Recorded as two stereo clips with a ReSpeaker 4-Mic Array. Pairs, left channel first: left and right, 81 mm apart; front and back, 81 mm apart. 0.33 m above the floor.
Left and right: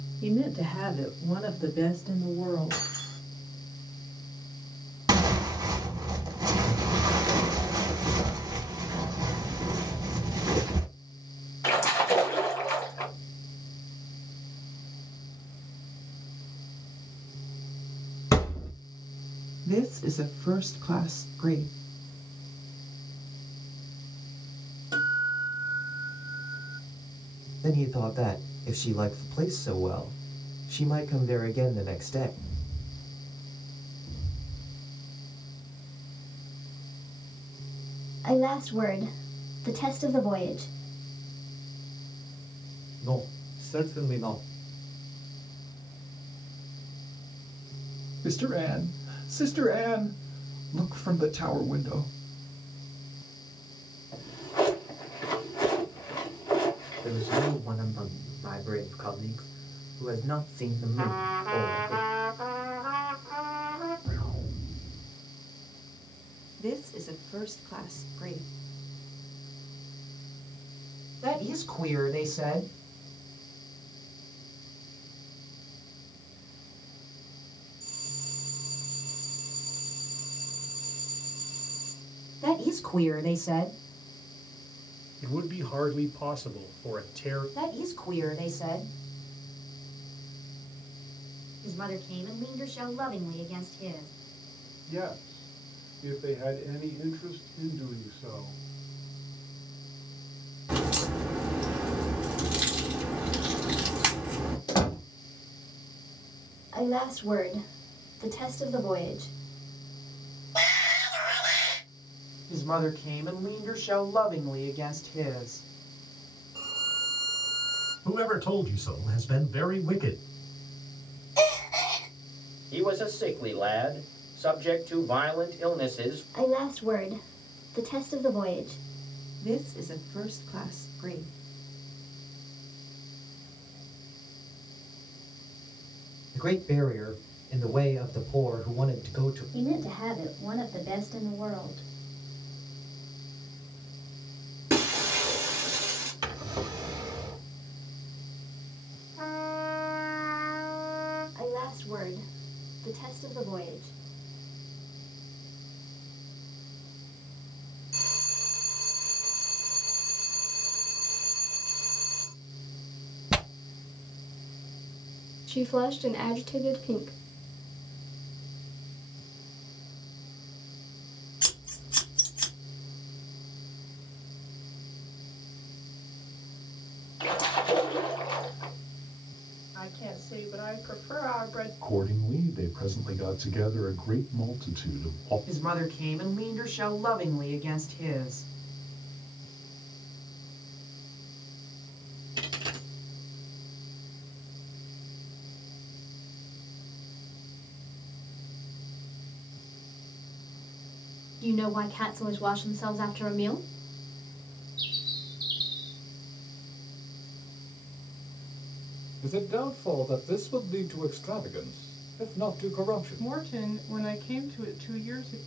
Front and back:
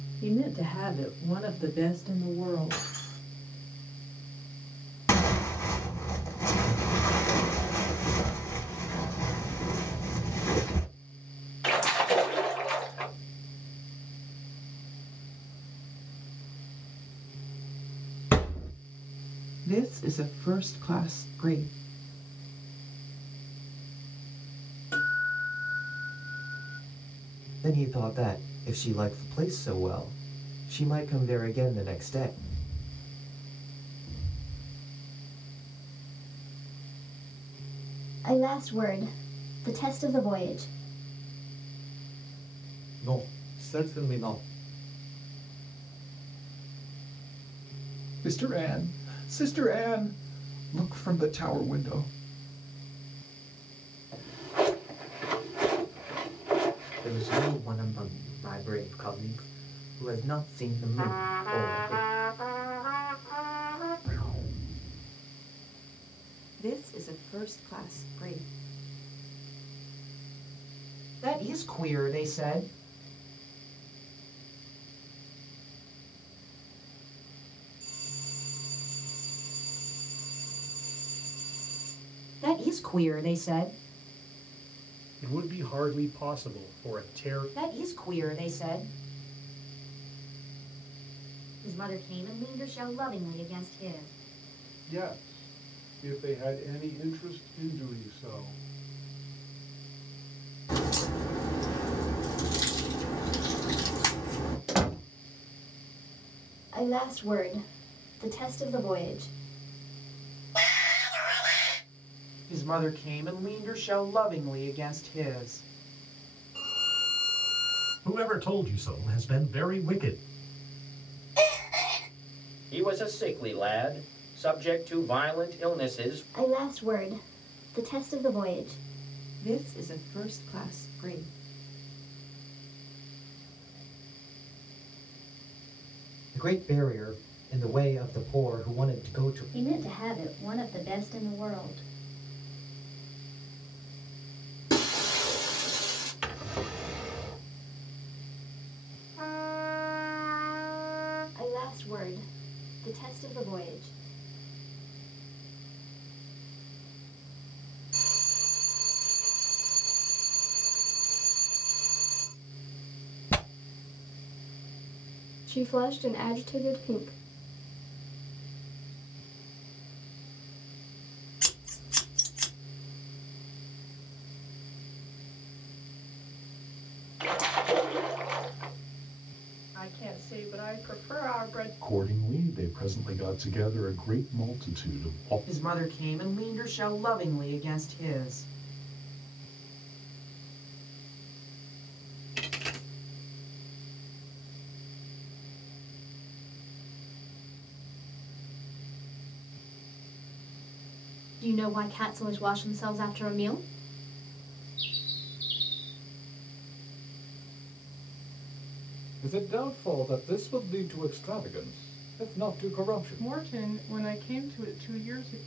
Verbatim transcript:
He meant to have it one of the best in the world. This is a first-class grape. Then he thought that, if she liked the place so well, she might come there again the next day. A last word. The test of the voyage. No, certainly not. Mister Anne, Sister Anne, look from the tower window. There is no one among you, my brave colleagues, who has not seen the moon or the... This is a first-class grape. That is queer, they said. That is queer, they said. It would be hardly possible for a terror... That is queer, they said. His mother came and leaned her shell lovingly against his. Yes, if they had any interest in doing so. A last word. The test of the voyage. His mother came and leaned her shell lovingly against his. Whoever told you so has been very wicked. He was a sickly lad, subject to violent illnesses. A last word. The test of the voyage. This is a first-class grape. The great barrier in the way of the poor who wanted to go to... He meant to have it one of the best in the world. Word. The test of the voyage. She flushed an agitated pink. But I prefer our bread. Accordingly, they presently got together a great multitude of all. His mother came and leaned her shell lovingly against his. Do you know why cats always wash themselves after a meal? Is it doubtful that this would lead to extravagance, if not to corruption? Morton, when I came to it two years ago,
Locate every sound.
0.2 s a woman speaking: 30° right, 1.2 m; by 2.9 s 115° left, 1.7 m
2.7 s keys jangling: 50° left, 1.6 m
5.1 s tearing paper: 55° right, 0.7 m
11.6 s a splash: 75° left, 1.1 m
18.3 s a thud: 55° left, 0.7 m
19.6 s a woman speaking: 120° right, 1.2 m
24.9 s a guitar: 60° right, 0.6 m
27.6 s a man speaking: 75° left, 2.0 m
32.4 s footsteps: 20° right, 0.5 m; by 34.8 s 85° left, 1.4 m
38.2 s a woman speaking: 25° left, 1.5 m
43.0 s a man speaking: 75° left, 0.9 m
48.2 s a man speaking: 90° right, 1.2 m
54.1 s a drawer: 105° left, 1.3 m
57.0 s a man speaking: 80° right, 1.0 m
61.0 s a trumpet: 30° right, 1.7 m
64.0 s an explosion: 85° right, 0.7 m
66.6 s a woman speaking: 20° left, 0.9 m
71.2 s a woman speaking: 115° right, 1.6 m
77.8 s a bell: 65° left, 1.6 m
82.4 s a woman speaking: 85° left, 1.0 m
85.2 s a man speaking: 160° left, 0.8 m
87.5 s a woman speaking: 85° left, 1.4 m
91.6 s a woman speaking: 165° right, 1.5 m
94.9 s a man speaking: 115° right, 0.9 m
100.7 s a crack: 20° right, 1.2 m
104.7 s a door slam: 95° left, 1.1 m
106.7 s a woman speaking: 55° left, 2.0 m
110.5 s a shout: 50° left, 1.8 m
112.5 s a woman speaking: 110° left, 1.8 m
116.5 s a violin: 85° right, 1.0 m
118.0 s a man speaking: 60° left, 2 m
121.4 s a gasp: 65° left, 2 m
122.7 s a man speaking: 85° right, 1.4 m
126.3 s a woman speaking: 140° left, 1.0 m
129.4 s a woman speaking: 50° right, 0.9 m
136.3 s a man speaking: 45° left, 1.7 m
139.5 s a woman speaking: 100° right, 1.6 m
144.7 s breaking glass: 30° right, 1.1 m
146.2 s a drawer: 105° right, 0.7 m
149.2 s a trumpet: 60° left, 1.9 m
151.3 s a woman speaking: 55° right, 1.0 m
157.9 s a bell: 65° left, 1.7 m
163.3 s tearing paper: 15° right, 0.6 m
165.5 s a woman speaking: 5° right, 1.0 m
171.4 s scissors: 80° left, 0.9 m
177.2 s a splash: 100° left, 0.8 m
179.7 s a woman speaking: 60° left, 1.6 m
181.8 s a man speaking: 130° right, 1.1 m
185.5 s a woman speaking: 35° right, 1.7 m
192.4 s a dropped coin: 90° right, 0.6 m
201.4 s a woman speaking: 80° left, 0.8 m
204.8 s a bird: 70° right, 0.8 m
209.2 s a man speaking: 55° left, 1.0 m
213.2 s a woman speaking: 145° left, 1.3 m